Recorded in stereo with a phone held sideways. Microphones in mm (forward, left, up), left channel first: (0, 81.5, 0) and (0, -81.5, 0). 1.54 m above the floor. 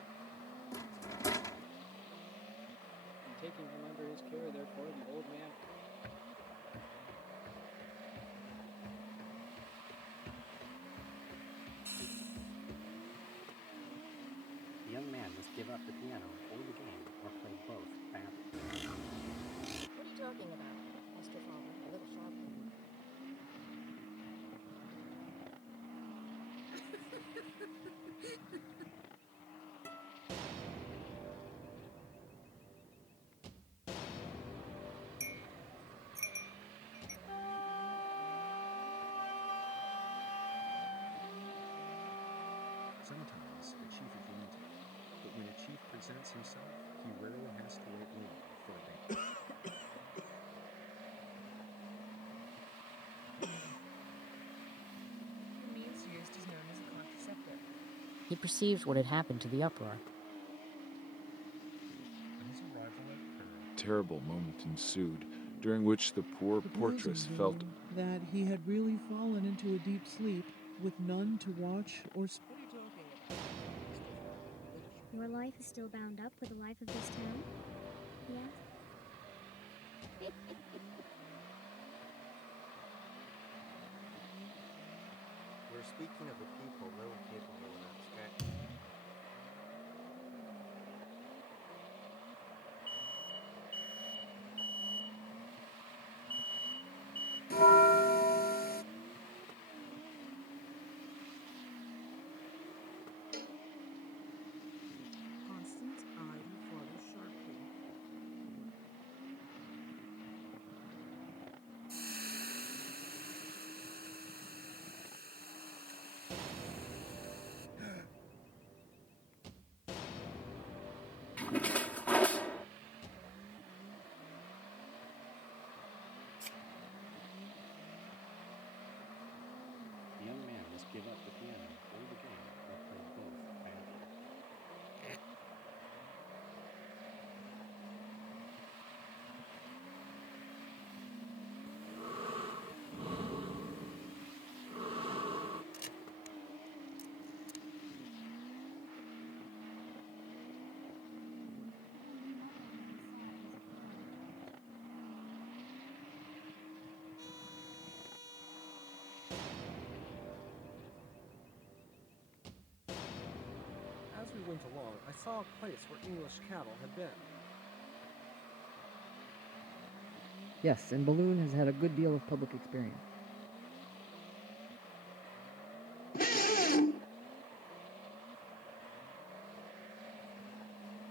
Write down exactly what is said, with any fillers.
And taking him under his care, therefore, the old man The young man must give up the piano or the game, or play both badly. What are you talking about, Mister Father? A little sharply. Sometimes a chief is wanted, but when a chief presents himself, he rarely has to wait long for a day. The means used is known as a contraceptive. He perceives what had happened to the uproar. A terrible moment ensued, during which the poor portress felt that he had really fallen into a deep sleep, with none to watch or speak. Your life is still bound up with the life of this town? Yes? We're speaking of a people little capable of abstraction. Give up the piano or the game, or play both badly. As we went along, I saw a place where English cattle had been. Yes, and Balloon has had a good deal of public experience.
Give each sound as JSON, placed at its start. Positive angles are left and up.
{"t": 0.7, "sound": "a rattle", "side_deg": 20}
{"t": 3.2, "sound": "a man speaking", "side_deg": -10}
{"t": 5.6, "sound": "running footsteps", "side_deg": -80}
{"t": 11.8, "sound": "a hiss", "side_deg": -15}
{"t": 14.9, "sound": "a man speaking", "side_deg": 15}
{"t": 18.5, "sound": "a bird", "side_deg": 0}
{"t": 20.0, "sound": "a woman speaking", "side_deg": -30}
{"t": 26.7, "sound": "a giggle", "side_deg": -80}
{"t": 29.9, "sound": "a guitar", "side_deg": 15}
{"t": 35.2, "sound": "a bell", "side_deg": -20}
{"t": 37.3, "sound": "a flute", "side_deg": 45}
{"t": 43.0, "sound": "a man speaking", "side_deg": -80}
{"t": 49.1, "sound": "a cough", "side_deg": 50}
{"t": 55.6, "sound": "a woman speaking", "side_deg": -80}
{"t": 58.3, "sound": "a man speaking", "side_deg": -25}
{"t": 62.4, "sound": "a man speaking", "side_deg": -80}
{"t": 63.8, "sound": "a man speaking", "side_deg": 5}
{"t": 66.6, "sound": "a woman speaking", "side_deg": -75}
{"t": 72.5, "sound": "a woman speaking", "side_deg": 60}
{"t": 75.1, "sound": "a woman speaking", "side_deg": 85}
{"t": 80.2, "sound": "laughter", "side_deg": -40}
{"t": 85.7, "sound": "a man speaking", "side_deg": 5}
{"t": 88.4, "sound": "a thud", "side_deg": 5}
{"t": 92.9, "sound": "an alarm", "side_deg": 10}
{"t": 97.5, "sound": "a bell", "side_deg": 65}
{"t": 103.3, "sound": "a cowbell", "side_deg": -70}
{"t": 105.5, "sound": "a woman speaking", "side_deg": 15}
{"t": 111.9, "sound": "frying", "side_deg": -75}
{"t": 117.8, "sound": "a gasp", "side_deg": -85}
{"t": 121.4, "sound": "a splash", "side_deg": 10}
{"t": 126.4, "sound": "a thud", "side_deg": -55}
{"t": 130.2, "sound": "a man speaking", "side_deg": -55}
{"t": 135.0, "sound": "tape being pulled", "side_deg": 5}
{"t": 141.7, "sound": "breathing", "side_deg": -35}
{"t": 145.7, "sound": "a camera shutter", "side_deg": 70}
{"t": 151.9, "sound": "a woman speaking", "side_deg": -70}
{"t": 157.2, "sound": "a trumpet", "side_deg": -20}
{"t": 164.1, "sound": "a man speaking", "side_deg": -10}
{"t": 170.6, "sound": "a man speaking", "side_deg": -70}
{"t": 176.1, "sound": "a scream", "side_deg": 65}